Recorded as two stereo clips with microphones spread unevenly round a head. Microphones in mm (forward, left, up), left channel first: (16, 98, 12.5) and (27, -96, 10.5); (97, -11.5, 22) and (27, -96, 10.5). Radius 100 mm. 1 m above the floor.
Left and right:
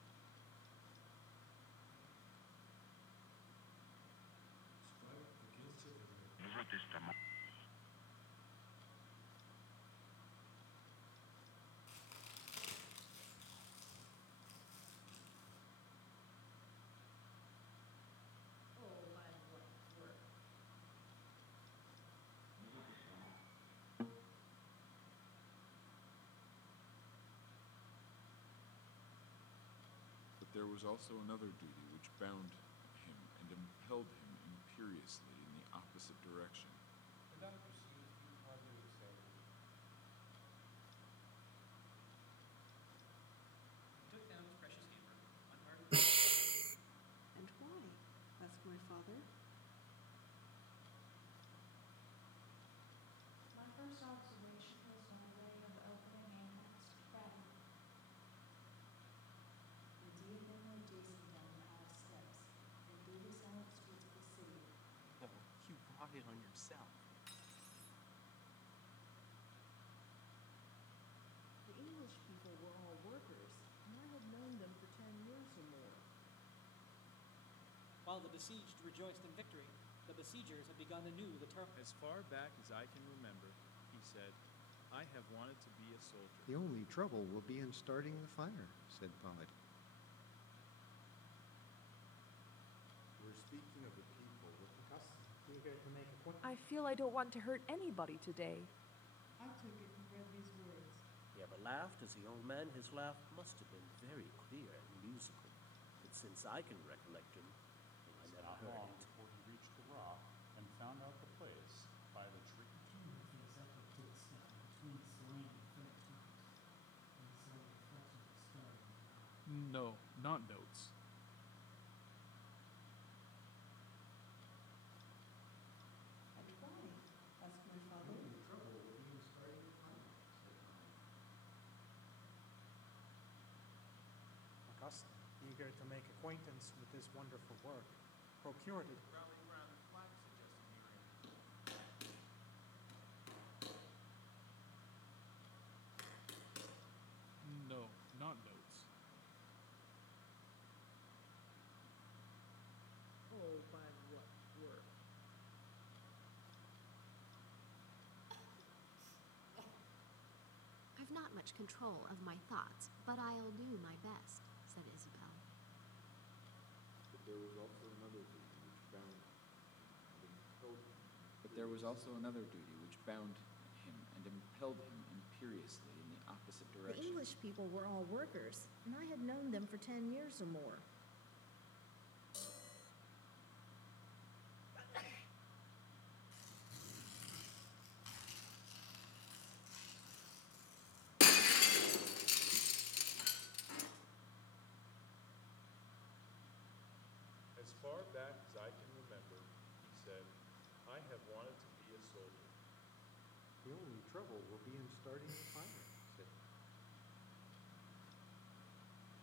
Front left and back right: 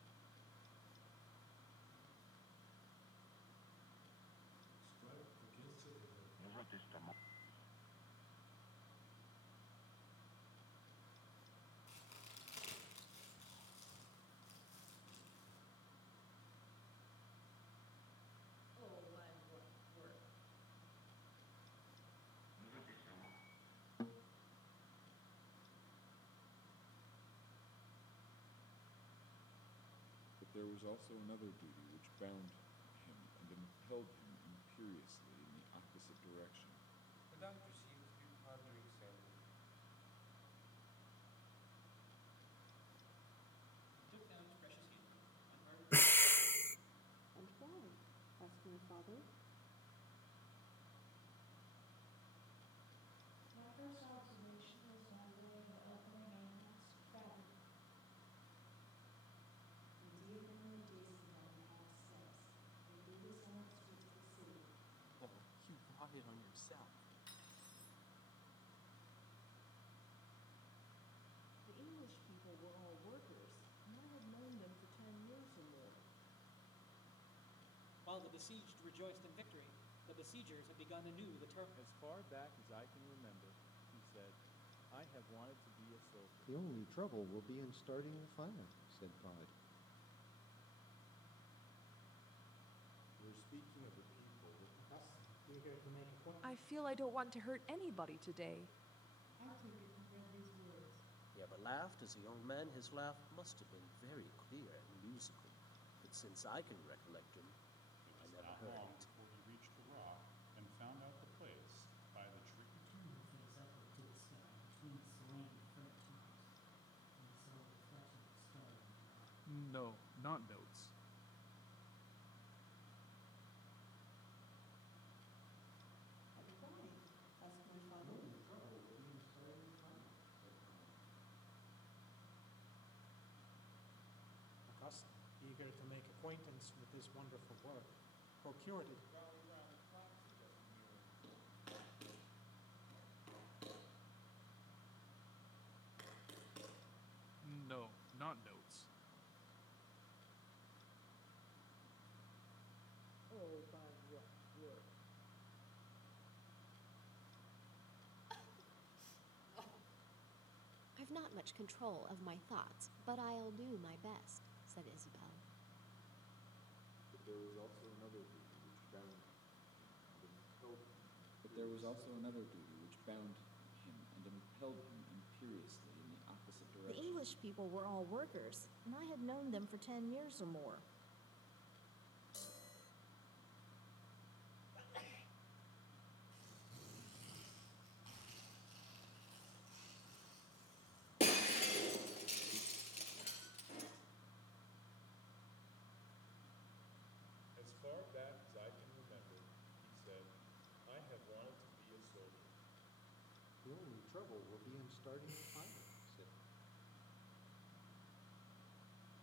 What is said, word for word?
Nouveau Testament. There was also another duty which bound him and impelled him imperiously in the opposite direction. Madame perceived through pondering sadly. He took down his precious hammer, unguarded. And why? Asked my father. My first observation was my way of opening hands to travel. No, you brought it on yourself. The English people were all workers, and I had known them for ten years or more. While the besieged rejoiced in victory, the besiegers had begun anew the turmoil. As far back as I can remember, he said, I have wanted to be a soldier. The only trouble will be in starting the fire, said Pod. We're speaking of the people with the custom. Eager to make a point. I feel I don't want to hurt anybody today. I took it and read these words. He ever laughed as a young man, his laugh must have been very clear and musical. But since I can recollect him, it was I never not heard long it. Before he reached the rock and found out the place by the tree. No, not notes. Asked my father. Augustine, eager to make acquaintance with this wonderful work, procured it. No, not notes. Oh, my rough work. I've not much control of my thoughts, but I'll do my best, said Isabel. But there was also another duty which bound him and impelled him. But there was also another duty which bound him and impelled him imperiously in the opposite direction. The English people were all workers, and I had known them for ten years or more. As far back as I can remember, he said, I have wanted to be a soldier. The only trouble will be in starting the fire, said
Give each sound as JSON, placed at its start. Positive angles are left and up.
{"t": 4.8, "sound": "a man speaking", "azimuth_deg": 40, "distance_m": 9.5}
{"t": 6.4, "sound": "a man speaking", "azimuth_deg": 120, "distance_m": 0.5}
{"t": 11.9, "sound": "a crack", "azimuth_deg": 40, "distance_m": 7.5}
{"t": 18.8, "sound": "a woman speaking", "azimuth_deg": 5, "distance_m": 9.5}
{"t": 22.6, "sound": "a man speaking", "azimuth_deg": -20, "distance_m": 8.5}
{"t": 24.0, "sound": "a guitar", "azimuth_deg": -5, "distance_m": 1.2}
{"t": 30.4, "sound": "a man speaking", "azimuth_deg": 90, "distance_m": 1.1}
{"t": 37.3, "sound": "a man speaking", "azimuth_deg": -15, "distance_m": 7.0}
{"t": 44.0, "sound": "a man speaking", "azimuth_deg": 55, "distance_m": 7.0}
{"t": 45.9, "sound": "breathing", "azimuth_deg": -25, "distance_m": 0.6}
{"t": 47.4, "sound": "a woman speaking", "azimuth_deg": 120, "distance_m": 2.5}
{"t": 53.5, "sound": "a woman speaking", "azimuth_deg": 80, "distance_m": 5.5}
{"t": 60.0, "sound": "a woman speaking", "azimuth_deg": 165, "distance_m": 9.5}
{"t": 65.2, "sound": "a woman speaking", "azimuth_deg": 0, "distance_m": 1.5}
{"t": 67.3, "sound": "cutlery clinking", "azimuth_deg": 5, "distance_m": 7.5}
{"t": 71.7, "sound": "a woman speaking", "azimuth_deg": 45, "distance_m": 2.5}
{"t": 78.1, "sound": "a man speaking", "azimuth_deg": 30, "distance_m": 3.0}
{"t": 81.8, "sound": "a man speaking", "azimuth_deg": 130, "distance_m": 0.7}
{"t": 86.5, "sound": "a man speaking", "azimuth_deg": 105, "distance_m": 1.0}
{"t": 93.2, "sound": "a man speaking", "azimuth_deg": 50, "distance_m": 3.0}
{"t": 94.8, "sound": "a man speaking", "azimuth_deg": 50, "distance_m": 3.0}
{"t": 96.4, "sound": "a woman speaking", "azimuth_deg": 165, "distance_m": 0.7}
{"t": 99.4, "sound": "a woman speaking", "azimuth_deg": 180, "distance_m": 7.5}
{"t": 101.3, "sound": "a man speaking", "azimuth_deg": -5, "distance_m": 1.4}
{"t": 108.1, "sound": "a man speaking", "azimuth_deg": -155, "distance_m": 2.5}
{"t": 112.7, "sound": "a man speaking", "azimuth_deg": 20, "distance_m": 8.0}
{"t": 119.5, "sound": "a man speaking", "azimuth_deg": 70, "distance_m": 0.5}
{"t": 126.4, "sound": "a woman speaking", "azimuth_deg": 40, "distance_m": 6.5}
{"t": 128.0, "sound": "a man speaking", "azimuth_deg": 125, "distance_m": 9.5}
{"t": 134.7, "sound": "a man speaking", "azimuth_deg": 20, "distance_m": 2.5}
{"t": 139.1, "sound": "a woman speaking", "azimuth_deg": 110, "distance_m": 5.5}
{"t": 141.2, "sound": "hammering", "azimuth_deg": 135, "distance_m": 8.0}
{"t": 147.4, "sound": "a man speaking", "azimuth_deg": -50, "distance_m": 0.8}
{"t": 153.3, "sound": "a woman speaking", "azimuth_deg": 120, "distance_m": 1.8}
{"t": 158.3, "sound": "crying", "azimuth_deg": -30, "distance_m": 3.0}
{"t": 161.0, "sound": "a woman speaking", "azimuth_deg": -105, "distance_m": 0.7}
{"t": 167.1, "sound": "a man speaking", "azimuth_deg": -5, "distance_m": 3.5}
{"t": 171.4, "sound": "a man speaking", "azimuth_deg": -175, "distance_m": 2.0}
{"t": 176.9, "sound": "a woman speaking", "azimuth_deg": -125, "distance_m": 1.0}
{"t": 182.3, "sound": "a chime", "azimuth_deg": 40, "distance_m": 0.9}
{"t": 184.8, "sound": "a sneeze", "azimuth_deg": 50, "distance_m": 2.0}
{"t": 186.3, "sound": "tearing paper", "azimuth_deg": 120, "distance_m": 7.0}
{"t": 191.2, "sound": "breaking glass", "azimuth_deg": 105, "distance_m": 3.0}
{"t": 197.6, "sound": "a man speaking", "azimuth_deg": -175, "distance_m": 3.5}
{"t": 203.6, "sound": "a man speaking", "azimuth_deg": 15, "distance_m": 3.5}
{"t": 205.3, "sound": "breathing", "azimuth_deg": 20, "distance_m": 6.5}